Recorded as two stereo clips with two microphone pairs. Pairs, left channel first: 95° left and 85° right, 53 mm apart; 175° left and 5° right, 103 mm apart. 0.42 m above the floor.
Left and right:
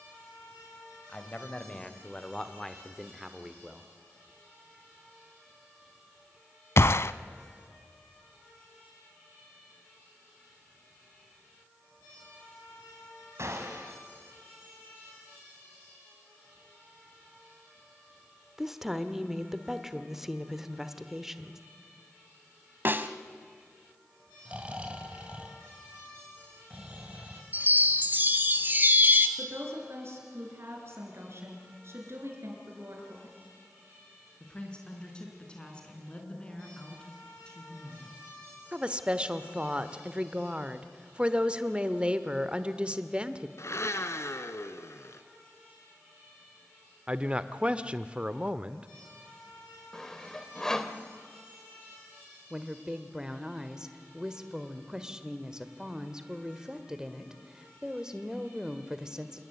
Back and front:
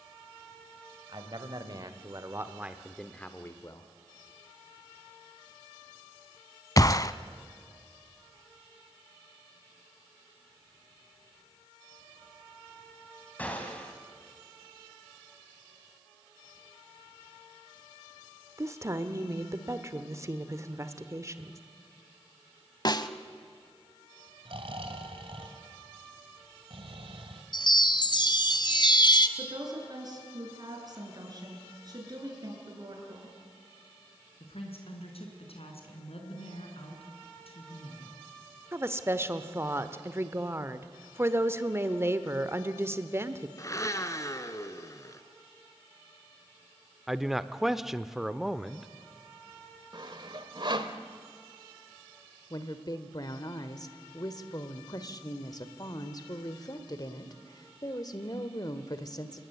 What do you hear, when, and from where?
1.1 s a man speaking: 25° left, 2.5 m; by 3.9 s 155° right, 1.5 m
6.8 s a gunshot: 125° left, 0.7 m
13.4 s a gunshot: 110° right, 3 m
18.6 s a woman speaking: 10° right, 1.3 m
22.9 s a snare drum: 135° right, 1.0 m
24.4 s snoring: 25° right, 2.5 m
27.5 s a chime: 140° right, 1.6 m
29.4 s a woman speaking: 50° right, 6 m
34.4 s a woman speaking: 165° left, 4.5 m
38.7 s a woman speaking: 40° right, 1.1 m
43.6 s a blender: 120° left, 1.3 m
47.1 s a man speaking: 85° right, 0.8 m
49.9 s sawing: 15° left, 1.5 m
52.5 s a woman speaking: 160° right, 1.5 m